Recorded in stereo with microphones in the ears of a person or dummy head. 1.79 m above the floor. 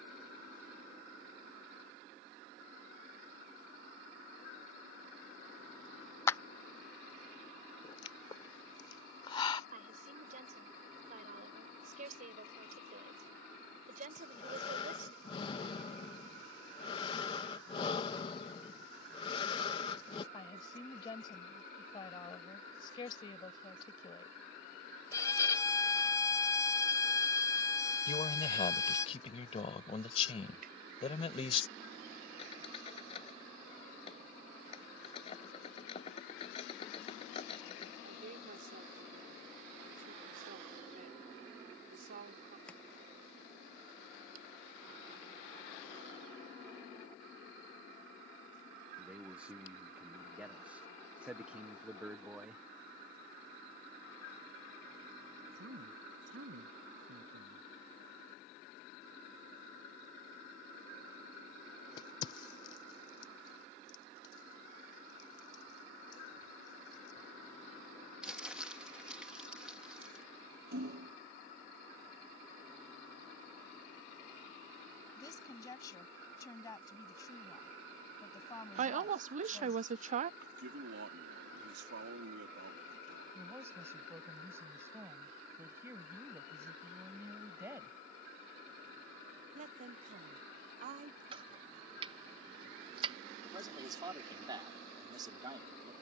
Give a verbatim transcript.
Scarcely able to articulate. You are in the habit of keeping your dog on the chain. Let him at least... They will soon come to get us, said the king to the bird boy. Tell me, tell me, my king. This conjecture turned out to be the true one, but the farmer... I almost wish I was a child. Given Lawton, he's following me about like a dog. Your horse must have broken loose in the storm. But here you look as if you were nearly dead. Let them come. I... Presently his father came back, and missing Diamond looked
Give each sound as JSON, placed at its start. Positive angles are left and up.
{"t": 6.3, "sound": "a clap", "side_deg": 15}
{"t": 7.8, "sound": "a pop", "side_deg": 25}
{"t": 9.7, "sound": "a woman speaking", "side_deg": -50}
{"t": 14.2, "sound": "breathing", "side_deg": 30}
{"t": 20.3, "sound": "a woman speaking", "side_deg": 25}
{"t": 25.1, "sound": "a violin", "side_deg": 20}
{"t": 28.1, "sound": "a man speaking", "side_deg": 35}
{"t": 30.6, "sound": "cutlery clinking", "side_deg": -60}
{"t": 32.4, "sound": "a squeak", "side_deg": 35}
{"t": 38.0, "sound": "a woman speaking", "side_deg": -50}
{"t": 42.7, "sound": "chopping", "side_deg": 5}
{"t": 49.0, "sound": "a man speaking", "side_deg": -5}
{"t": 55.5, "sound": "a man speaking", "side_deg": -75}
{"t": 62.0, "sound": "a crack", "side_deg": 30}
{"t": 68.2, "sound": "crumpling", "side_deg": -5}
{"t": 70.7, "sound": "hammering", "side_deg": -55}
{"t": 75.2, "sound": "a woman speaking", "side_deg": 20}
{"t": 78.8, "sound": "a woman speaking", "side_deg": -45}
{"t": 80.4, "sound": "a man speaking", "side_deg": -70}
{"t": 83.3, "sound": "a woman speaking", "side_deg": -15}
{"t": 89.5, "sound": "a woman speaking", "side_deg": -45}
{"t": 91.3, "sound": "chopping", "side_deg": -30}
{"t": 93.5, "sound": "a man speaking", "side_deg": -25}